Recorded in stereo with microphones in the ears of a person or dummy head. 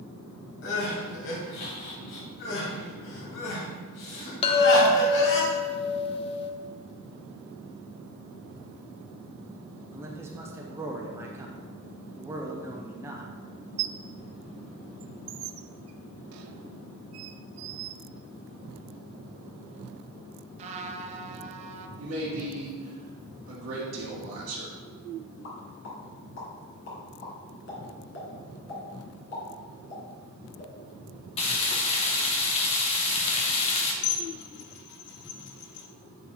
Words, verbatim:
Olympus must have roared at my coming, the world knowing me not. You may be a great deal wiser.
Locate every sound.
0.6 s crying: 60° left (ahead or behind), 1.7 m
4.4 s a chime: 30° left (ahead or behind), 0.6 m
9.9 s a man speaking: 15° right (ahead or behind), 0.6 m
13.8 s a squeak: 80° right, 0.6 m
20.6 s a trumpet: 30° right (ahead or behind), 0.7 m
22.0 s a man speaking: 65° right (ahead or behind), 3 m
25.4 s a pop: 55° left (ahead or behind), 1.7 m
31.4 s frying: 35° left (ahead or behind), 1.0 m
34.0 s dishes clattering: 60° left (ahead or behind), 0.5 m